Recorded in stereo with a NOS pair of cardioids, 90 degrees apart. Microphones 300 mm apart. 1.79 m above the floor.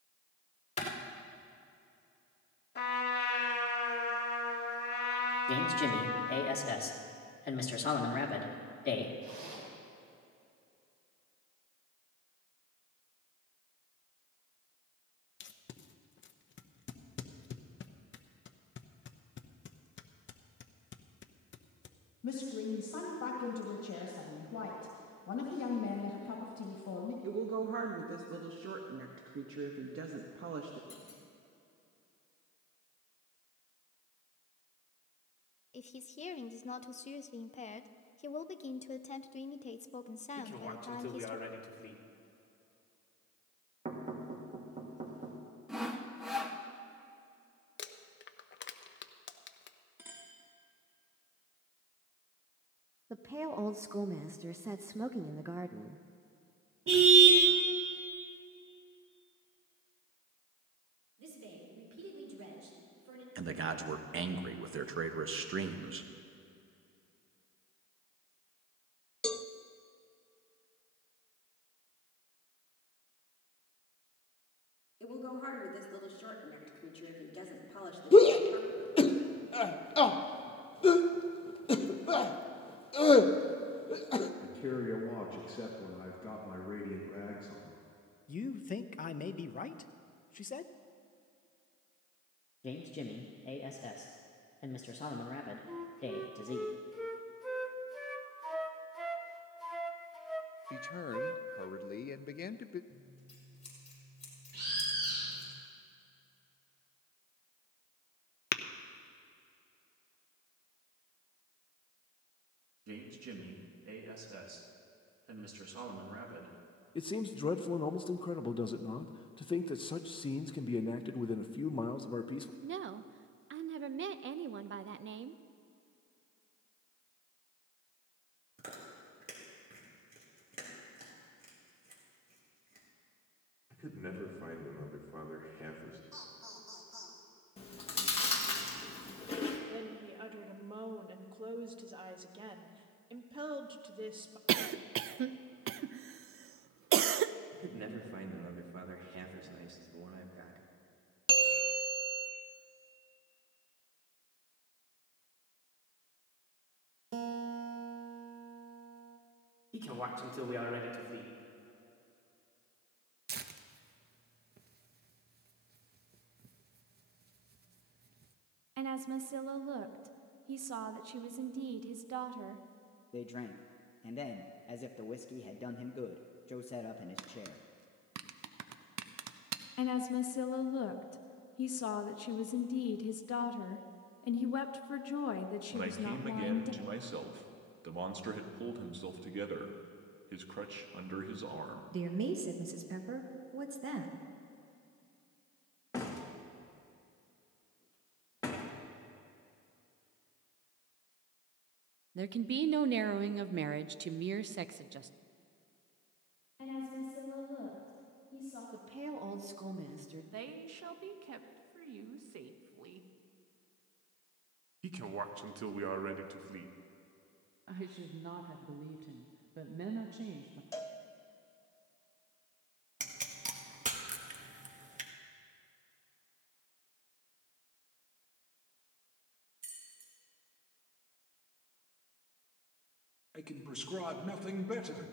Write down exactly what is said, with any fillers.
James Jimmy, A S S, and Mister Solomon Rapid, A. Miss Green sank back into her chair, suddenly white. One of the young men had a cup of tea for me. It will go hard with this little short-necked creature if he doesn't polish it. If his hearing is not too seriously impaired, he will begin to attempt to imitate spoken sound. We can watch until we are ready to flee. The pale old schoolmaster sat smoking in the garden. This bay, repeatedly dredged, and the gods were angry with their traitorous streams. It will go hard with this little short-necked creature if he doesn't polish the uh, oh. I carry a watch except when I've got my radiant rags on. You think I may be right? She said. James Jimmy, A S S, and Mister Solomon Rapid, A to Z. She turned hurriedly and began to be... James Jimmy, A S S, and Mister Solomon Rapid. It seems dreadful and almost incredible, does it not, to think that such scenes can be enacted within a few miles of our peaceful... No, I never met anyone by that name. I could never find another Father Haver's. Then he uttered a moan and closed his eyes again, impelled to this... I could never find another Father half as nice as the one I've got. He can watch until we are ready to flee. And as Masilla looked, he saw that she was indeed his daughter. They drank, and then, as if the whiskey had done him good, Joe sat up in his chair. And as Masilla looked, he saw that she was indeed his daughter, and he wept for joy that she when was not lying dead. When I came again to myself, the monster had pulled himself together, his crutch under his arm. Dear me, said Missus Pepper, what's that? There can be no narrowing of marriage to mere sex adjustment. And as Masilla looked, he saw the pale old schoolmaster. They shall be kept for you safely. He can watch until we are ready to flee. I should not have believed him, but men are changed. I can prescribe nothing better.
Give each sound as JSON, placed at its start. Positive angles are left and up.
{"t": 0.8, "sound": "a clap", "azimuth_deg": 25, "distance_m": 6.0}
{"t": 2.8, "sound": "a trumpet", "azimuth_deg": 35, "distance_m": 2.5}
{"t": 5.5, "sound": "a man speaking", "azimuth_deg": 35, "distance_m": 2.5}
{"t": 9.2, "sound": "a zipper", "azimuth_deg": -60, "distance_m": 4.5}
{"t": 15.4, "sound": "tape being pulled", "azimuth_deg": 45, "distance_m": 0.9}
{"t": 22.2, "sound": "a woman speaking", "azimuth_deg": 65, "distance_m": 2.0}
{"t": 27.2, "sound": "a woman speaking", "azimuth_deg": -45, "distance_m": 1.3}
{"t": 30.9, "sound": "a clunk", "azimuth_deg": 20, "distance_m": 3.5}
{"t": 35.7, "sound": "a woman speaking", "azimuth_deg": 25, "distance_m": 0.7}
{"t": 40.4, "sound": "a man speaking", "azimuth_deg": 35, "distance_m": 2.5}
{"t": 43.9, "sound": "knocking", "azimuth_deg": -25, "distance_m": 1.9}
{"t": 45.7, "sound": "sawing", "azimuth_deg": 0, "distance_m": 1.4}
{"t": 47.8, "sound": "crumpling", "azimuth_deg": 40, "distance_m": 0.8}
{"t": 50.0, "sound": "a clink", "azimuth_deg": -10, "distance_m": 3.0}
{"t": 53.1, "sound": "a woman speaking", "azimuth_deg": -10, "distance_m": 0.6}
{"t": 56.9, "sound": "a car horn", "azimuth_deg": -50, "distance_m": 4.5}
{"t": 61.2, "sound": "a woman speaking", "azimuth_deg": -60, "distance_m": 5.0}
{"t": 63.4, "sound": "a man speaking", "azimuth_deg": -50, "distance_m": 1.3}
{"t": 69.2, "sound": "a cowbell", "azimuth_deg": 5, "distance_m": 0.7}
{"t": 75.0, "sound": "a woman speaking", "azimuth_deg": 20, "distance_m": 3.5}
{"t": 78.1, "sound": "a shout", "azimuth_deg": 20, "distance_m": 1.0}
{"t": 84.4, "sound": "a man speaking", "azimuth_deg": 15, "distance_m": 2.0}
{"t": 88.3, "sound": "a man speaking", "azimuth_deg": 30, "distance_m": 0.8}
{"t": 92.6, "sound": "a man speaking", "azimuth_deg": 25, "distance_m": 1.0}
{"t": 95.7, "sound": "a flute", "azimuth_deg": 0, "distance_m": 1.3}
{"t": 100.7, "sound": "a man speaking", "azimuth_deg": 35, "distance_m": 0.6}
{"t": 102.9, "sound": "scissors", "azimuth_deg": 25, "distance_m": 6.0}
{"t": 104.5, "sound": "a bird", "azimuth_deg": -40, "distance_m": 5.0}
{"t": 108.5, "sound": "tapping", "azimuth_deg": 35, "distance_m": 0.8}
{"t": 112.9, "sound": "a man speaking", "azimuth_deg": -65, "distance_m": 2.0}
{"t": 117.0, "sound": "a man speaking", "azimuth_deg": 20, "distance_m": 0.8}
{"t": 122.6, "sound": "a woman speaking", "azimuth_deg": -45, "distance_m": 0.6}
{"t": 128.6, "sound": "chewing", "azimuth_deg": -30, "distance_m": 3.5}
{"t": 133.7, "sound": "a man speaking", "azimuth_deg": -10, "distance_m": 4.0}
{"t": 136.1, "sound": "laughter", "azimuth_deg": -10, "distance_m": 5.0}
{"t": 137.6, "sound": "chewing", "azimuth_deg": 20, "distance_m": 2.0}
{"t": 139.7, "sound": "a woman speaking", "azimuth_deg": -15, "distance_m": 1.4}
{"t": 144.5, "sound": "a cough", "azimuth_deg": -50, "distance_m": 0.5}
{"t": 147.5, "sound": "a man speaking", "azimuth_deg": -60, "distance_m": 2.5}
{"t": 151.3, "sound": "a bell", "azimuth_deg": -20, "distance_m": 1.0}
{"t": 157.1, "sound": "a guitar", "azimuth_deg": -55, "distance_m": 1.2}
{"t": 159.7, "sound": "a man speaking", "azimuth_deg": -10, "distance_m": 4.0}
{"t": 163.3, "sound": "tearing paper", "azimuth_deg": -35, "distance_m": 0.8}
{"t": 168.8, "sound": "a woman speaking", "azimuth_deg": -65, "distance_m": 1.0}
{"t": 173.1, "sound": "a man speaking", "azimuth_deg": 20, "distance_m": 0.8}
{"t": 177.2, "sound": "tapping", "azimuth_deg": -70, "distance_m": 0.8}
{"t": 179.8, "sound": "a woman speaking", "azimuth_deg": 55, "distance_m": 1.1}
{"t": 185.7, "sound": "a man speaking", "azimuth_deg": -40, "distance_m": 1.6}
{"t": 191.9, "sound": "a woman speaking", "azimuth_deg": -50, "distance_m": 1.6}
{"t": 195.9, "sound": "a door slam", "azimuth_deg": 10, "distance_m": 2.0}
{"t": 202.2, "sound": "a woman speaking", "azimuth_deg": -40, "distance_m": 0.6}
{"t": 206.6, "sound": "a woman speaking", "azimuth_deg": 45, "distance_m": 3.0}
{"t": 208.7, "sound": "a woman speaking", "azimuth_deg": -25, "distance_m": 1.5}
{"t": 210.3, "sound": "a woman speaking", "azimuth_deg": -65, "distance_m": 1.1}
{"t": 214.8, "sound": "a man speaking", "azimuth_deg": -55, "distance_m": 1.2}
{"t": 217.7, "sound": "a woman speaking", "azimuth_deg": -35, "distance_m": 0.9}
{"t": 220.7, "sound": "a cowbell", "azimuth_deg": 10, "distance_m": 1.2}
{"t": 223.0, "sound": "a pop", "azimuth_deg": -25, "distance_m": 1.3}
{"t": 229.6, "sound": "keys jangling", "azimuth_deg": -60, "distance_m": 3.5}
{"t": 233.3, "sound": "a man speaking", "azimuth_deg": 0, "distance_m": 2.0}